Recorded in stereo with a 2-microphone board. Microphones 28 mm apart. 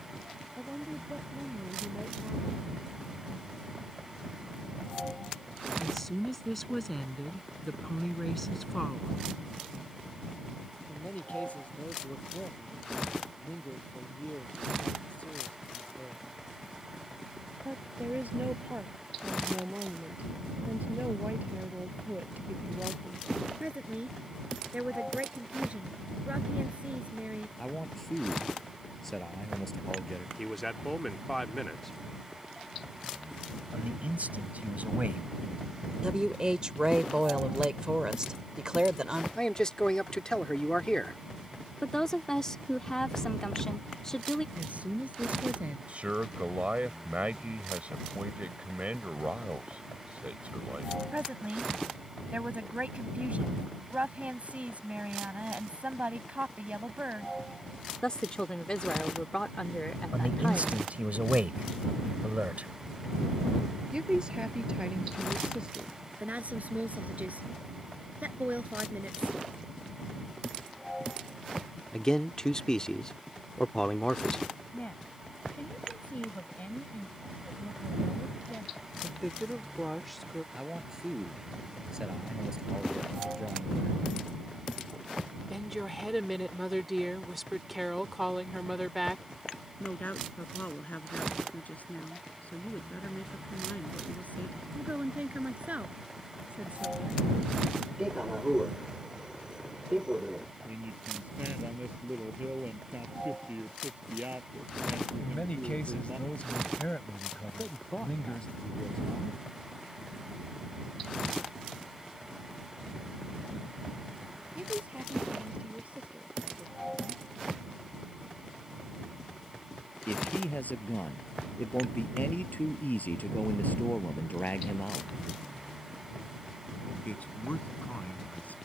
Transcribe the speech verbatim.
I wondered what memory he might have. As soon as this was ended, the pony races followed. In many cases, those who were killed lingered for years. But there is no park, and no monument, and no white-haired old poet to give you welcome. Presently, there was a great confusion. Rocky and Seas married. I want food, said I, almost apologetic. He was at home in five minutes. On the instant, he was away. W H Ray Boyle of Lake Forest declared that I'm... I am just going up to tell her you are here. But those of us who have some gumption should do it. As soon as this was ended. Sir Goliath Maggie has appointed Commander Riles, said Sir Lightning. Presently, there was a great confusion. Rough Hand seized Mariana, and somebody caught the yellow bird. Thus the children of Israel were brought under at that time. On the instant, he was awake, alert. Give these happy tidings to your sister. Then add some small sausages. Let boil five minutes. Again, two species, or polymorphism. Now, can you conceive of any insect that a thicket of brush skirt? I want food, said I, almost apologetic. Bend your head a minute, mother dear, whispered Carol, calling her mother back. No doubt Papa will have that with you just now, so you would better make up your mind what you will say. I'll go and take her myself, said Sylvia. Think on a hula. Think over there. When you can stand on this little hill and count fifty or sixty out. In many cases, those who apparently recovered lingers if you will. Give these happy things to your sister. If he has a gun, it won't be any too easy to go in the storeroom and drag him out. It's worth trying.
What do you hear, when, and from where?
0.6 s a woman speaking: 30° right (ahead or behind)
5.8 s a woman speaking: 5° left (ahead or behind)
10.9 s a man speaking: 50° left (ahead or behind)
17.6 s a woman speaking: 80° right
23.6 s a woman speaking: 50° right (ahead or behind)
27.6 s a man speaking: 10° left (ahead or behind)
30.4 s a man speaking: 10° left (ahead or behind)
33.7 s a man speaking: 65° right (ahead or behind)
36.0 s a woman speaking: 30° right (ahead or behind)
39.4 s a man speaking: 25° left (ahead or behind)
41.8 s a woman speaking: 20° left (ahead or behind)
44.5 s a woman speaking: 60° right (ahead or behind)
45.9 s a man speaking: 55° right (ahead or behind)
51.1 s a woman speaking: 60° right (ahead or behind)
58.0 s a woman speaking: 35° left (ahead or behind)
60.1 s a man speaking: 60° right (ahead or behind)
63.9 s a woman speaking: 35° right (ahead or behind)
66.2 s a woman speaking: 70° right (ahead or behind)
71.9 s a man speaking: 25° left (ahead or behind)
74.7 s a woman speaking: 60° left (ahead or behind)
79.0 s a woman speaking: centre (ahead or behind)
80.5 s a man speaking: 25° right (ahead or behind)
85.5 s a woman speaking: centre (ahead or behind)
89.8 s a woman speaking: 70° left (ahead or behind)
94.8 s a woman speaking: 65° right (ahead or behind)
98.0 s a man speaking: 30° right (ahead or behind)
100.7 s a man speaking: 80° right
105.2 s a man speaking: 50° left (ahead or behind)
107.6 s a man speaking: 30° left (ahead or behind)
114.5 s a woman speaking: 55° right (ahead or behind)
120.1 s a man speaking: 75° left (ahead or behind)
127.0 s a man speaking: 75° left (ahead or behind)